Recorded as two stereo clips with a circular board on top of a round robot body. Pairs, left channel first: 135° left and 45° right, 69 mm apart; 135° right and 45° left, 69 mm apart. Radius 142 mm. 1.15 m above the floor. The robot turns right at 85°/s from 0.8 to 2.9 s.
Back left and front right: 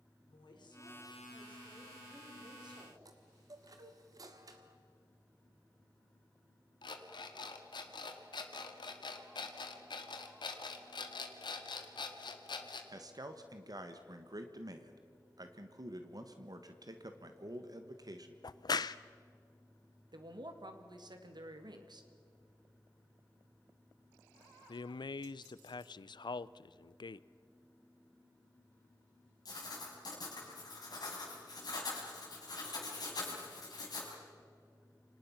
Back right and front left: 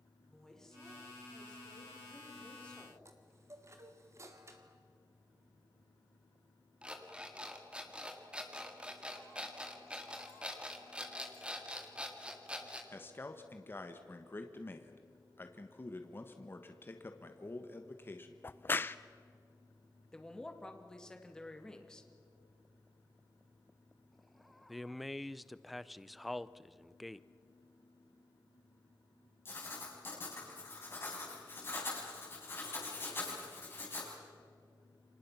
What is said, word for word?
Wes. As scouts and guides were in great demand, I concluded once more to take up my old avocation. They were more probably secondary rings. The amazed Apaches halted and gaped.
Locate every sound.
0.2 s a woman speaking: 140° left, 4 m; by 3.0 s 40° right, 4 m
3.0 s a chime: 5° right, 1.4 m
6.8 s an alarm clock: 120° left, 1.8 m
12.9 s a man speaking: 75° right, 1.6 m
18.4 s a crack: 160° left, 0.5 m
20.1 s a man speaking: 55° right, 2.5 m
24.7 s a man speaking: 135° left, 0.6 m
29.4 s writing: 165° left, 5 m